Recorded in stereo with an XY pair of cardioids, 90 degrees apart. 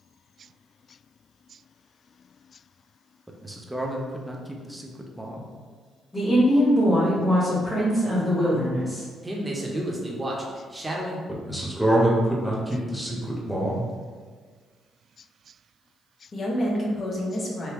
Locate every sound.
3.3 s a man speaking: 5° right, 0.6 m
6.1 s a woman speaking: 15° left, 1.3 m
9.2 s a man speaking: 15° right, 0.9 m
11.3 s a man speaking: 5° left, 1.2 m
16.3 s a woman speaking: 45° left, 1.0 m